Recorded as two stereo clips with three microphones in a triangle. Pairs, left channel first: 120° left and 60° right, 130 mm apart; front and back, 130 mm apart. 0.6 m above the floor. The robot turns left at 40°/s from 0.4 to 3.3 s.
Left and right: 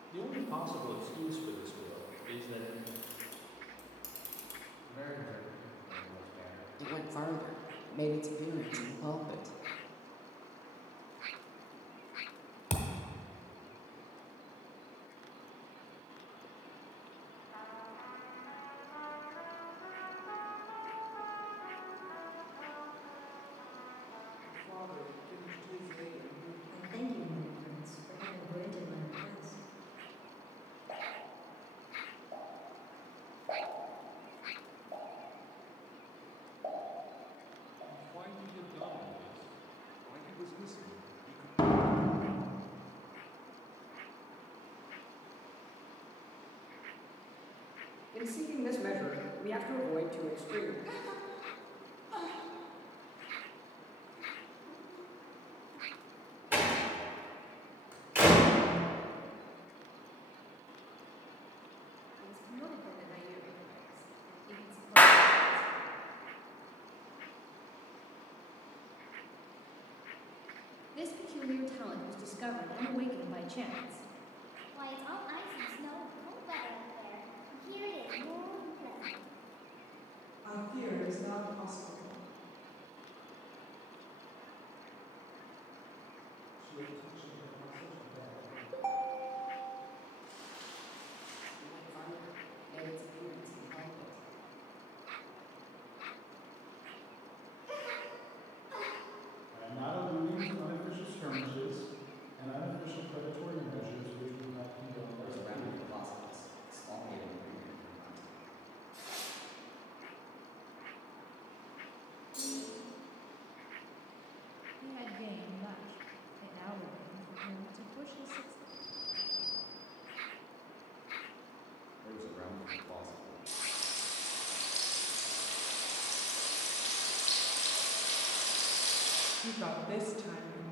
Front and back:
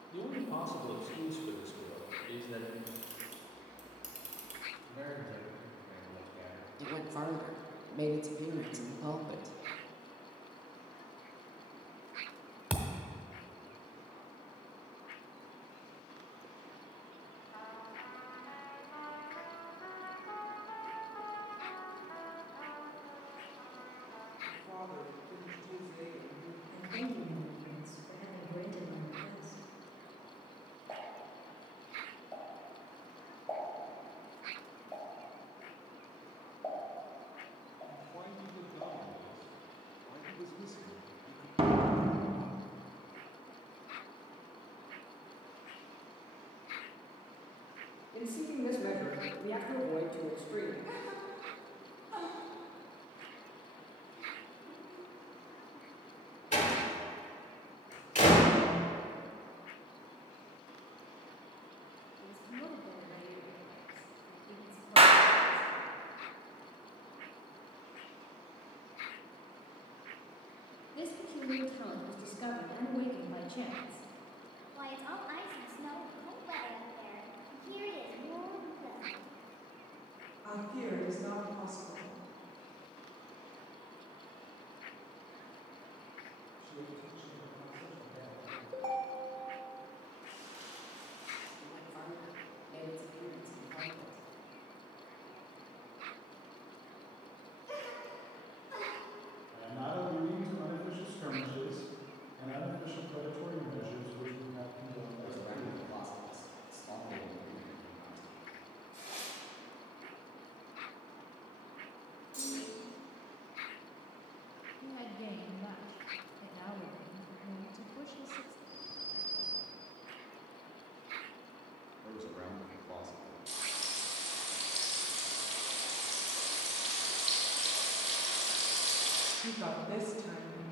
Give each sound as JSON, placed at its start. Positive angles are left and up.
{"t": 0.1, "sound": "a man speaking", "azimuth_deg": 30, "distance_m": 1.1}
{"t": 2.9, "sound": "a camera shutter", "azimuth_deg": -155, "distance_m": 1.3}
{"t": 4.9, "sound": "a man speaking", "azimuth_deg": 175, "distance_m": 1.4}
{"t": 6.8, "sound": "a woman speaking", "azimuth_deg": 155, "distance_m": 0.7}
{"t": 12.7, "sound": "a thud", "azimuth_deg": 100, "distance_m": 0.8}
{"t": 17.5, "sound": "a trumpet", "azimuth_deg": 60, "distance_m": 1.0}
{"t": 24.4, "sound": "a woman speaking", "azimuth_deg": -125, "distance_m": 1.3}
{"t": 26.7, "sound": "a woman speaking", "azimuth_deg": 5, "distance_m": 1.6}
{"t": 30.9, "sound": "a pop", "azimuth_deg": -70, "distance_m": 1.4}
{"t": 37.9, "sound": "a man speaking", "azimuth_deg": 20, "distance_m": 0.7}
{"t": 41.6, "sound": "a door slam", "azimuth_deg": 165, "distance_m": 0.7}
{"t": 48.1, "sound": "a man speaking", "azimuth_deg": 30, "distance_m": 1.1}
{"t": 50.9, "sound": "a gasp", "azimuth_deg": -150, "distance_m": 0.9}
{"t": 56.5, "sound": "a door slam", "azimuth_deg": 15, "distance_m": 1.3}
{"t": 62.2, "sound": "a woman speaking", "azimuth_deg": 30, "distance_m": 0.8}
{"t": 65.0, "sound": "a clap", "azimuth_deg": -165, "distance_m": 0.5}
{"t": 71.0, "sound": "a woman speaking", "azimuth_deg": 30, "distance_m": 0.9}
{"t": 74.7, "sound": "a woman speaking", "azimuth_deg": -120, "distance_m": 0.9}
{"t": 80.4, "sound": "a woman speaking", "azimuth_deg": -85, "distance_m": 3.0}
{"t": 86.6, "sound": "a man speaking", "azimuth_deg": -105, "distance_m": 2.5}
{"t": 88.7, "sound": "a ringtone", "azimuth_deg": -130, "distance_m": 0.7}
{"t": 90.2, "sound": "crumpling", "azimuth_deg": -160, "distance_m": 2.5}
{"t": 91.6, "sound": "a woman speaking", "azimuth_deg": 65, "distance_m": 1.2}
{"t": 97.7, "sound": "a gasp", "azimuth_deg": 5, "distance_m": 1.3}
{"t": 99.5, "sound": "a man speaking", "azimuth_deg": -125, "distance_m": 2.5}
{"t": 105.2, "sound": "a man speaking", "azimuth_deg": -30, "distance_m": 2.0}
{"t": 108.9, "sound": "tearing paper", "azimuth_deg": 5, "distance_m": 1.6}
{"t": 112.3, "sound": "a clunk", "azimuth_deg": -5, "distance_m": 2.0}
{"t": 114.8, "sound": "a woman speaking", "azimuth_deg": -20, "distance_m": 0.6}
{"t": 118.7, "sound": "an alarm", "azimuth_deg": 145, "distance_m": 2.5}
{"t": 122.0, "sound": "a man speaking", "azimuth_deg": 115, "distance_m": 0.7}
{"t": 123.5, "sound": "frying", "azimuth_deg": 150, "distance_m": 2.5}
{"t": 129.4, "sound": "a woman speaking", "azimuth_deg": -150, "distance_m": 1.0}